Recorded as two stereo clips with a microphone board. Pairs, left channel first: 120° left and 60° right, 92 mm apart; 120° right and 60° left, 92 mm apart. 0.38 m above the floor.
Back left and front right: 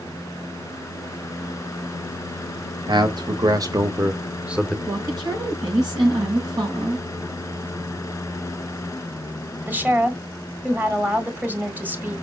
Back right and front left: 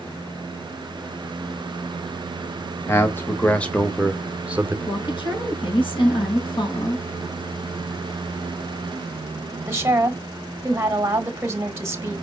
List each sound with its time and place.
2.9 s a man speaking: 65° right, 1.4 m; by 4.8 s 25° left, 0.9 m
4.9 s a woman speaking: 100° right, 4.5 m
9.7 s a woman speaking: 10° left, 1.6 m